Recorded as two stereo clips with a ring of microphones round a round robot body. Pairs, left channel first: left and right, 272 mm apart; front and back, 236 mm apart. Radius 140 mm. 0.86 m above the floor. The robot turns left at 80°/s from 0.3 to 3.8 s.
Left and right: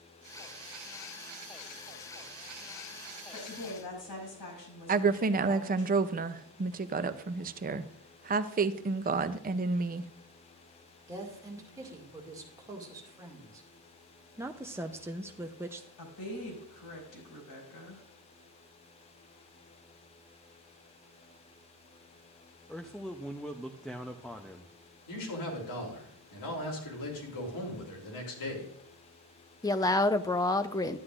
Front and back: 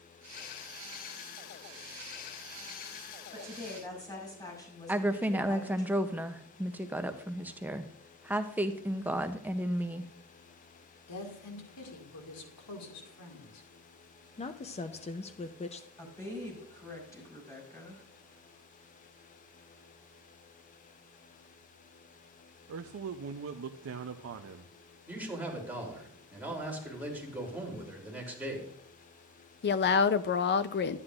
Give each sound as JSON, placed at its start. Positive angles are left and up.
{"t": 3.3, "sound": "a woman speaking", "azimuth_deg": 115, "distance_m": 5.0}
{"t": 4.9, "sound": "a woman speaking", "azimuth_deg": -105, "distance_m": 0.6}
{"t": 11.1, "sound": "a woman speaking", "azimuth_deg": -10, "distance_m": 2.0}
{"t": 14.4, "sound": "a woman speaking", "azimuth_deg": -20, "distance_m": 0.6}
{"t": 16.0, "sound": "a woman speaking", "azimuth_deg": 75, "distance_m": 4.5}
{"t": 22.7, "sound": "a man speaking", "azimuth_deg": 180, "distance_m": 0.6}
{"t": 25.1, "sound": "a man speaking", "azimuth_deg": 95, "distance_m": 3.0}
{"t": 29.6, "sound": "a woman speaking", "azimuth_deg": 20, "distance_m": 0.6}